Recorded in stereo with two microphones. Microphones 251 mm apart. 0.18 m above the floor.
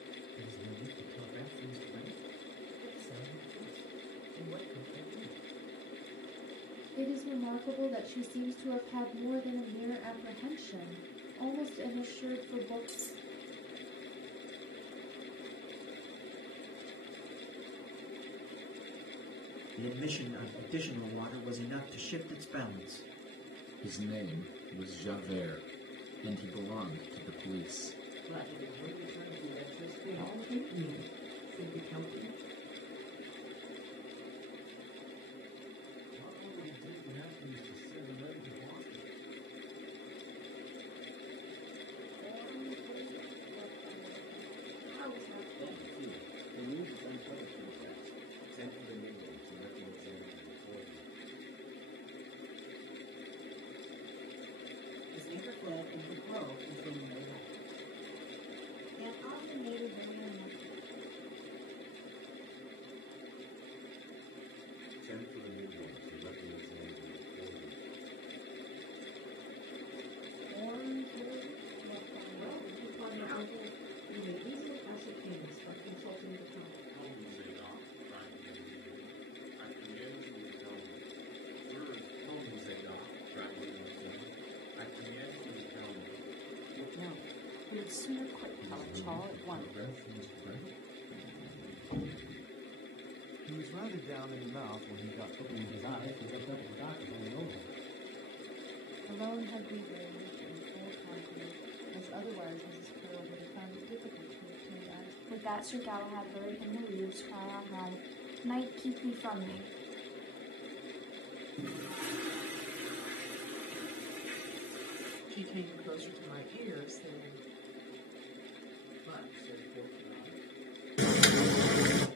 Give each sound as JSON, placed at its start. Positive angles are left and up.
{"t": 0.4, "sound": "a man speaking", "side_deg": 75, "distance_m": 5.0}
{"t": 2.8, "sound": "a man speaking", "side_deg": -15, "distance_m": 3.0}
{"t": 7.0, "sound": "a woman speaking", "side_deg": 10, "distance_m": 3.0}
{"t": 12.9, "sound": "cutlery clinking", "side_deg": 75, "distance_m": 3.0}
{"t": 19.8, "sound": "a man speaking", "side_deg": 60, "distance_m": 2.0}
{"t": 23.8, "sound": "a man speaking", "side_deg": 20, "distance_m": 2.0}
{"t": 28.3, "sound": "a man speaking", "side_deg": 45, "distance_m": 4.0}
{"t": 30.0, "sound": "a woman speaking", "side_deg": 0, "distance_m": 2.0}
{"t": 36.1, "sound": "a man speaking", "side_deg": 70, "distance_m": 4.0}
{"t": 42.2, "sound": "a woman speaking", "side_deg": 55, "distance_m": 5.5}
{"t": 45.6, "sound": "a man speaking", "side_deg": 55, "distance_m": 6.5}
{"t": 48.5, "sound": "a man speaking", "side_deg": 45, "distance_m": 3.5}
{"t": 55.1, "sound": "a man speaking", "side_deg": 35, "distance_m": 5.5}
{"t": 59.0, "sound": "a woman speaking", "side_deg": 65, "distance_m": 4.5}
{"t": 65.0, "sound": "a man speaking", "side_deg": 70, "distance_m": 6.0}
{"t": 70.5, "sound": "a woman speaking", "side_deg": 45, "distance_m": 1.8}
{"t": 72.4, "sound": "a woman speaking", "side_deg": 70, "distance_m": 3.5}
{"t": 76.9, "sound": "a man speaking", "side_deg": 60, "distance_m": 3.5}
{"t": 82.2, "sound": "a man speaking", "side_deg": 45, "distance_m": 2.5}
{"t": 87.0, "sound": "a woman speaking", "side_deg": 10, "distance_m": 1.3}
{"t": 88.6, "sound": "a man speaking", "side_deg": 50, "distance_m": 2.5}
{"t": 91.1, "sound": "a sliding door", "side_deg": 30, "distance_m": 0.6}
{"t": 93.5, "sound": "a man speaking", "side_deg": 0, "distance_m": 1.1}
{"t": 95.4, "sound": "a man speaking", "side_deg": 25, "distance_m": 1.1}
{"t": 99.1, "sound": "a woman speaking", "side_deg": -15, "distance_m": 1.5}
{"t": 105.3, "sound": "a woman speaking", "side_deg": 0, "distance_m": 1.1}
{"t": 111.6, "sound": "a toilet flushing", "side_deg": -10, "distance_m": 1.9}
{"t": 115.3, "sound": "a woman speaking", "side_deg": -25, "distance_m": 1.2}
{"t": 119.1, "sound": "a man speaking", "side_deg": 70, "distance_m": 3.5}
{"t": 121.0, "sound": "boiling", "side_deg": 50, "distance_m": 0.8}